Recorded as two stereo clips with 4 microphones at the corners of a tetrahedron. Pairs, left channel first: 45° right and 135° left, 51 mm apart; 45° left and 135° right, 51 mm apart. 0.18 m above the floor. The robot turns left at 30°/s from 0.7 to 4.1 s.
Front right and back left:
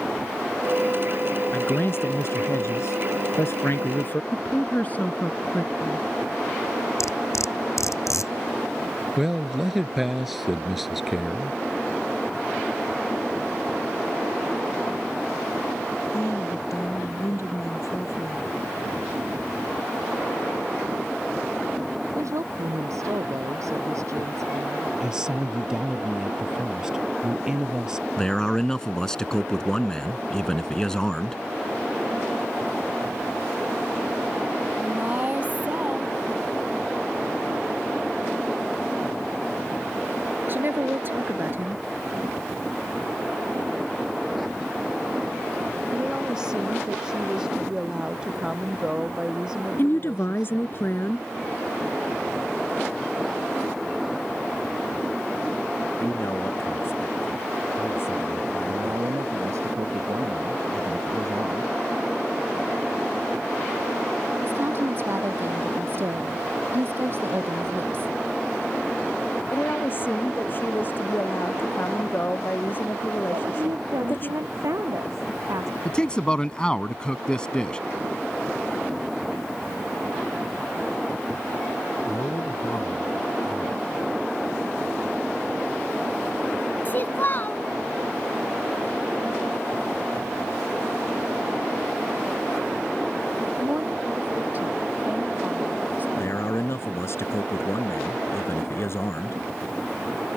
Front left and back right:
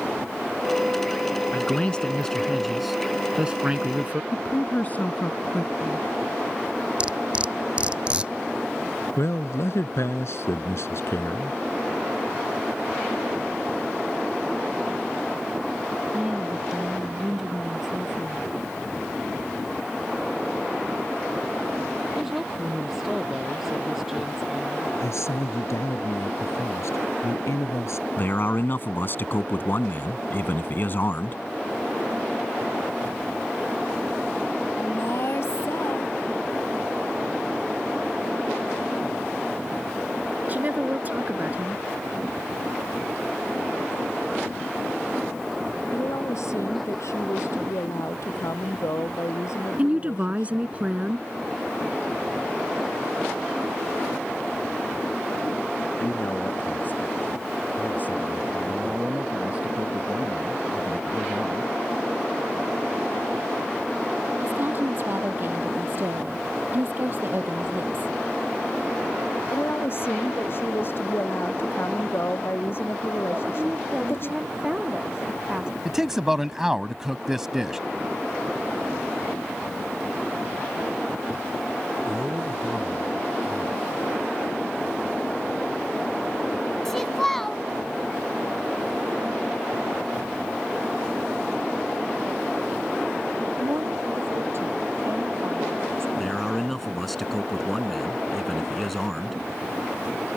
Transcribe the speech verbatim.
I glanced at Mister Hedges, thus Frank referred. She pulled herself up quickly. Well, let it pass, said Missus Carey. I saw you doubted me at the first. When any of us... There are enough of us to cope with one man, even if he is armed. Marcel. You never will talk about him. It always seemed that she was to be allowed to come and go by reason of... Can you devise any plan? You know what to expect. I'm sorry. I know in the past to cope with one man, even if it was wrong. His countenance rather gained at hostility, and he scarcely opened his lips. It always seemed that she was to be allowed to come and go by reason of the relationship that she had found us. It takes about an hour to cook this dish. To cope with one man, even if he is armed.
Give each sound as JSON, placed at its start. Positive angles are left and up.
{"t": 1.5, "sound": "a man speaking", "azimuth_deg": -5}
{"t": 4.3, "sound": "a woman speaking", "azimuth_deg": 0}
{"t": 7.0, "sound": "cutlery clinking", "azimuth_deg": -65}
{"t": 9.2, "sound": "a man speaking", "azimuth_deg": 50}
{"t": 16.1, "sound": "a woman speaking", "azimuth_deg": -55}
{"t": 22.1, "sound": "a woman speaking", "azimuth_deg": 145}
{"t": 25.0, "sound": "a woman speaking", "azimuth_deg": 60}
{"t": 28.2, "sound": "a man speaking", "azimuth_deg": 25}
{"t": 34.8, "sound": "a woman speaking", "azimuth_deg": 75}
{"t": 40.5, "sound": "a woman speaking", "azimuth_deg": 175}
{"t": 45.9, "sound": "a woman speaking", "azimuth_deg": 60}
{"t": 49.8, "sound": "a woman speaking", "azimuth_deg": -80}
{"t": 56.0, "sound": "a man speaking", "azimuth_deg": -5}
{"t": 58.7, "sound": "a man speaking", "azimuth_deg": 165}
{"t": 64.4, "sound": "a woman speaking", "azimuth_deg": 175}
{"t": 69.5, "sound": "a woman speaking", "azimuth_deg": 5}
{"t": 73.3, "sound": "a woman speaking", "azimuth_deg": 155}
{"t": 75.8, "sound": "a man speaking", "azimuth_deg": -75}
{"t": 82.1, "sound": "a man speaking", "azimuth_deg": -45}
{"t": 86.8, "sound": "a child speaking", "azimuth_deg": -35}
{"t": 93.6, "sound": "a woman speaking", "azimuth_deg": -170}
{"t": 96.2, "sound": "a man speaking", "azimuth_deg": -40}